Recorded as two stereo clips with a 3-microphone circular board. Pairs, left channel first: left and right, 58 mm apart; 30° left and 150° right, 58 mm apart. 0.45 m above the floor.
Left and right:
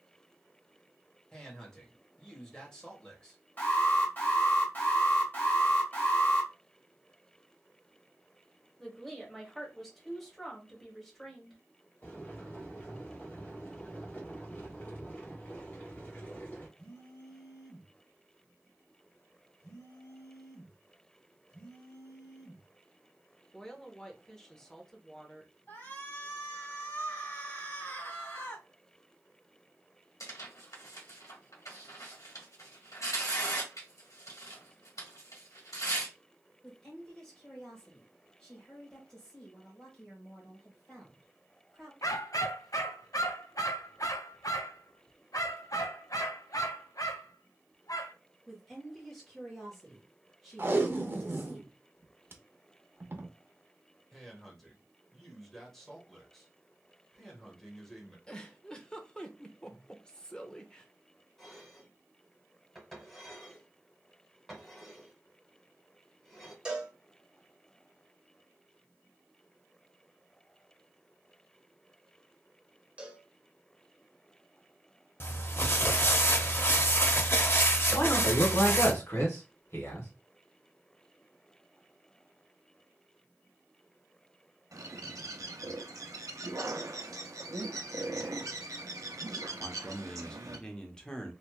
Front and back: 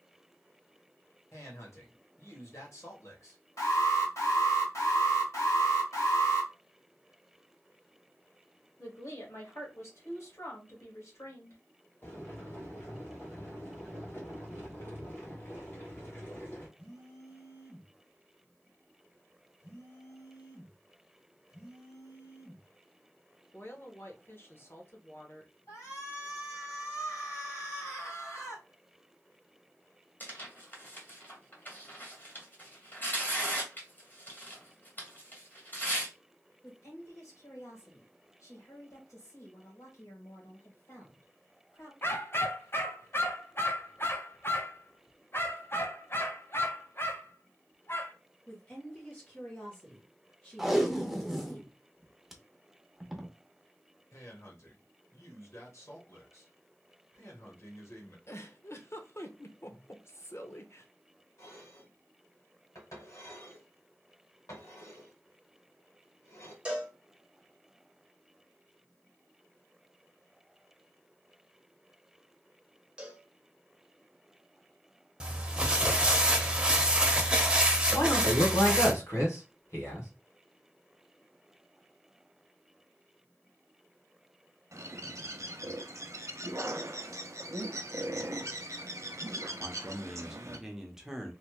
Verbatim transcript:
Panhunting, used at salt licks. The glee at my heart was too strong to be restrained. Boil a whitefish in salted water. With envious curiosity, she hurried up to see what a luckier mortal had found. Crouched. With envious curiosity, she hurried up to see. Panhunting, used at salt licks. Panhunting is a... I know, silly. Why don't they look like us, Chris? He asked. Watch Romeo's opinion turn.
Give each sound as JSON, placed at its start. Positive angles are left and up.
{"t": 1.3, "sound": "a man speaking", "azimuth_deg": 15, "distance_m": 1.8}
{"t": 3.6, "sound": "an alarm", "azimuth_deg": 35, "distance_m": 2.0}
{"t": 8.8, "sound": "a woman speaking", "azimuth_deg": 5, "distance_m": 1.7}
{"t": 12.0, "sound": "boiling", "azimuth_deg": 45, "distance_m": 1.6}
{"t": 16.8, "sound": "a phone buzzing", "azimuth_deg": 55, "distance_m": 1.6}
{"t": 23.5, "sound": "a woman speaking", "azimuth_deg": 15, "distance_m": 0.9}
{"t": 25.7, "sound": "a shout", "azimuth_deg": 45, "distance_m": 2.5}
{"t": 30.2, "sound": "tearing paper", "azimuth_deg": 85, "distance_m": 1.7}
{"t": 36.6, "sound": "a woman speaking", "azimuth_deg": 15, "distance_m": 2.0}
{"t": 42.0, "sound": "a dog barking", "azimuth_deg": 80, "distance_m": 0.6}
{"t": 48.5, "sound": "a woman speaking", "azimuth_deg": 10, "distance_m": 1.4}
{"t": 50.6, "sound": "tape being pulled", "azimuth_deg": -65, "distance_m": 0.6}
{"t": 54.1, "sound": "a man speaking", "azimuth_deg": 5, "distance_m": 1.4}
{"t": 58.3, "sound": "a giggle", "azimuth_deg": 20, "distance_m": 0.6}
{"t": 61.4, "sound": "dishes clattering", "azimuth_deg": 5, "distance_m": 1.9}
{"t": 66.7, "sound": "a cowbell", "azimuth_deg": -130, "distance_m": 1.3}
{"t": 73.0, "sound": "a cowbell", "azimuth_deg": -105, "distance_m": 0.9}
{"t": 75.2, "sound": "crumpling", "azimuth_deg": 140, "distance_m": 0.6}
{"t": 77.9, "sound": "a man speaking", "azimuth_deg": 55, "distance_m": 1.9}
{"t": 84.7, "sound": "a bird", "azimuth_deg": -115, "distance_m": 0.7}
{"t": 89.6, "sound": "a man speaking", "azimuth_deg": 145, "distance_m": 0.9}